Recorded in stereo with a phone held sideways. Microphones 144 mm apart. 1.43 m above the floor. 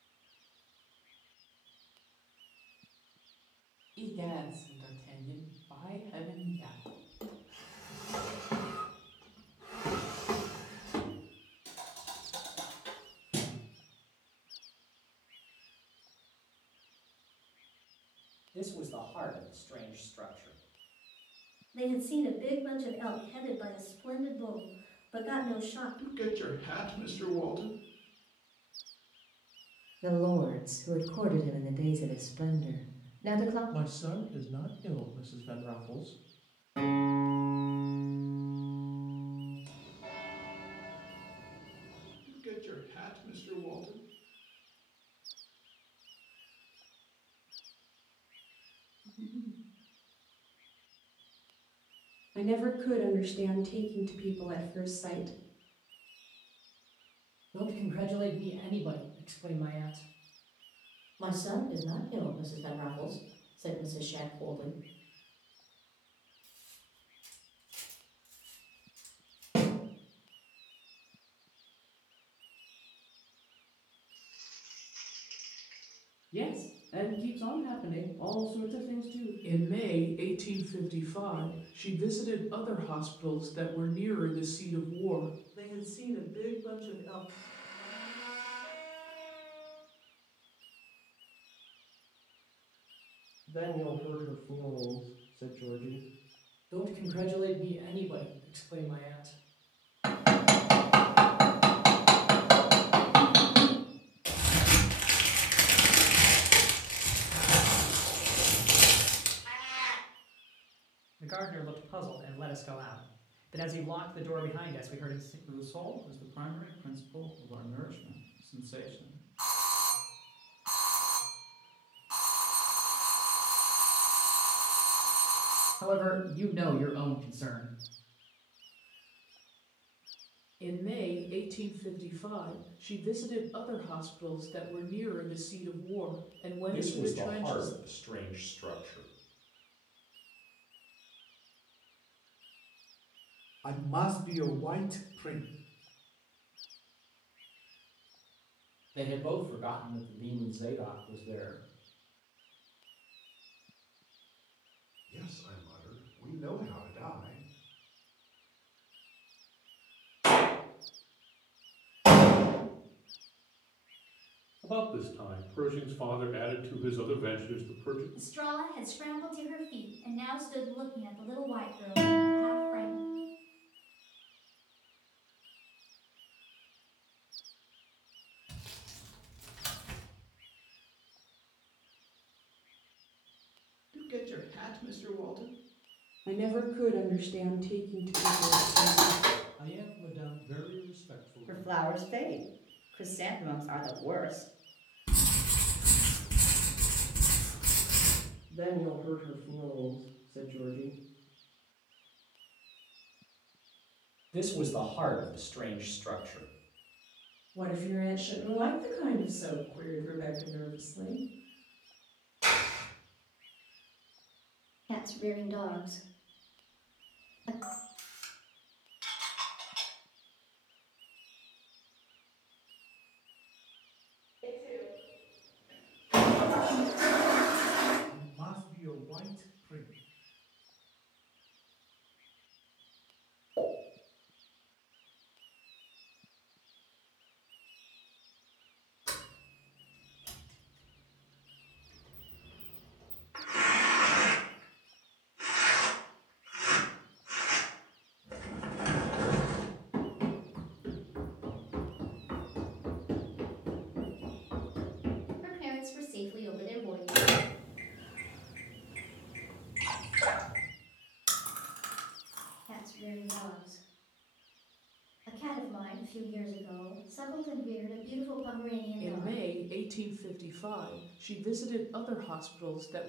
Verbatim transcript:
Egad, said D'Artagnan, by heaven, yeah. This was the heart of the strange structure. They had seen a big bunch of elk headed by a splendid bull, but got no shot. Get your hat, Mister Walton. The lords who had courted him in the days of his splendor. Now the clock. My son is not ill, Missus Van Raffles. Get your hat, Mister Walton. I never could understand taking to people at first sight. Don't congratulate me, anybody, exclaimed my aunt. My son is not ill, Missus Van Raffles, said Missus Shack coldly. Yes, and it keeps on happening, all sorts of things too. In May eighteen fifty-five, she visited other hospitals that were nearer the seat of war. They had seen a big bunch of elk. Then you'll hurt her feelings, said Georgie. Don't congratulate me, anybody, exclaimed my aunt. The gardener looked puzzled and let us go out. Then as he locked the door behind us, we heard him say, "The salt is the primary principle of our nourishment, sensation." However, you know your own concern. In May eighteen fifty-five, she visited other hospitals that were nearer the seat of war and went into the trenches. This was the heart of the strange structure. I must be a white prince. They had both forgotten that the demon Zadok was there. Yes, I muttered. We know how to die. About this time, Pershing's father added to his other ventures the purchase. Estrella had scrambled to her feet and now stood looking at the little white girl, half frightened. Get your hat, Mister Walton. I never could understand taking to people at I am, Madame, very respectful. Her flowers fade. Chrysanthemums are the worst. Then you'll hurt her feelings, said Georgie. This was the heart of the strange structure. What if your aunt shouldn't like the kind of soap? Queried Rebecca nervously. Cats rearing dogs. You must be a white prince. Safely over their boarding house. Cats rearing dogs. A cat of mine a few years ago suckled and reared a beautiful Pomeranian dog. In May eighteen fifty-five, she visited other hospitals that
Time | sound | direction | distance
4.0 | a woman speaking | 25° right (ahead or behind) | 1.9 m
6.8 | a drawer | 20° left (ahead or behind) | 0.7 m
11.7 | a thud | 15° left (ahead or behind) | 1.5 m
18.5 | a man speaking | 15° left (ahead or behind) | 1.9 m
21.7 | a woman speaking | 10° left (ahead or behind) | 2 m
26.0 | a man speaking | 30° left (ahead or behind) | 1.3 m
30.0 | a woman speaking | 75° right (ahead or behind) | 0.8 m
33.7 | a woman speaking | 5° left (ahead or behind) | 0.6 m
36.8 | a guitar | 5° right (ahead or behind) | 1.6 m
39.7 | a bell | 30° left (ahead or behind) | 0.7 m
42.2 | a man speaking | 60° right (ahead or behind) | 1.0 m
49.0 | a giggle | 20° right (ahead or behind) | 0.5 m
52.4 | a woman speaking | centre (ahead or behind) | 1.6 m
57.5 | a man speaking | 55° right (ahead or behind) | 0.7 m
61.2 | a woman speaking | 30° right (ahead or behind) | 1.5 m
66.4 | a camera shutter | 35° right (ahead or behind) | 1.3 m
69.5 | a snare drum | 45° right (ahead or behind) | 0.8 m
74.2 | crumpling | 15° right (ahead or behind) | 0.9 m
76.3 | a woman speaking | 70° left (ahead or behind) | 0.6 m
79.4 | a woman speaking | 15° left (ahead or behind) | 1.3 m
85.5 | a woman speaking | 25° left (ahead or behind) | 1.3 m
87.3 | a squeak | 30° left (ahead or behind) | 1.3 m
93.5 | a woman speaking | 60° left (ahead or behind) | 0.8 m
96.7 | a man speaking | 30° right (ahead or behind) | 1.4 m
100.0 | hammering | 25° right (ahead or behind) | 0.7 m
104.2 | a crack | 65° left (ahead or behind) | 0.6 m
109.5 | a cat meowing | 35° left (ahead or behind) | 1.3 m
111.2 | a man speaking | 20° right (ahead or behind) | 0.7 m
115.5 | a man speaking | 40° right (ahead or behind) | 0.8 m
119.4 | a doorbell | 5° right (ahead or behind) | 1.8 m
125.8 | a man speaking | 5° right (ahead or behind) | 0.6 m
130.6 | a woman speaking | 25° left (ahead or behind) | 1.6 m
136.7 | a man speaking | 60° left (ahead or behind) | 1.0 m
143.6 | a man speaking | 35° left (ahead or behind) | 0.6 m
148.9 | a man speaking | 70° right (ahead or behind) | 1.1 m
155.1 | a man speaking | 20° right (ahead or behind) | 2 m
160.2 | a gunshot | 25° left (ahead or behind) | 0.9 m
162.1 | a door slam | 45° right (ahead or behind) | 1.3 m
164.6 | a man speaking | 15° left (ahead or behind) | 2.0 m
168.2 | a woman speaking | 10° right (ahead or behind) | 1.7 m
172.0 | a guitar | 45° left (ahead or behind) | 1.1 m
178.5 | sawing | centre (ahead or behind) | 0.8 m
183.9 | a man speaking | 30° right (ahead or behind) | 0.9 m
186.3 | a woman speaking | 30° right (ahead or behind) | 0.5 m
188.1 | a thud | 30° right (ahead or behind) | 0.9 m
189.6 | a man speaking | 45° right (ahead or behind) | 0.5 m
191.5 | a woman speaking | 50° right (ahead or behind) | 0.6 m
195.1 | writing | 30° left (ahead or behind) | 0.9 m
198.5 | a woman speaking | 70° right (ahead or behind) | 0.8 m
204.3 | a man speaking | 5° left (ahead or behind) | 1.4 m
207.6 | a woman speaking | 15° right (ahead or behind) | 1.8 m
212.4 | a clap | 50° right (ahead or behind) | 1.2 m
214.9 | a woman speaking | 40° left (ahead or behind) | 0.6 m
217.6 | a camera shutter | 25° left (ahead or behind) | 1.2 m
219.0 | dishes clattering | 5° right (ahead or behind) | 1.2 m
224.4 | a door slam | 30° left (ahead or behind) | 1.1 m
226.3 | a toilet flushing | 30° right (ahead or behind) | 1.5 m
228.1 | a man speaking | 5° right (ahead or behind) | 1.9 m
233.6 | a pop | 30° left (ahead or behind) | 1.5 m
239.1 | a sliding door | 25° left (ahead or behind) | 1.7 m
243.3 | tearing paper | 20° right (ahead or behind) | 1.1 m
249.9 | running footsteps | 25° right (ahead or behind) | 1.6 m
255.4 | a woman speaking | 30° right (ahead or behind) | 1.2 m
257.1 | an alarm | 45° left (ahead or behind) | 0.7 m
259.8 | dripping | 40° right (ahead or behind) | 1.1 m
261.3 | chewing | 60° right (ahead or behind) | 0.9 m
262.7 | a woman speaking | 30° left (ahead or behind) | 1.4 m
269.0 | a woman speaking | 20° right (ahead or behind) | 0.5 m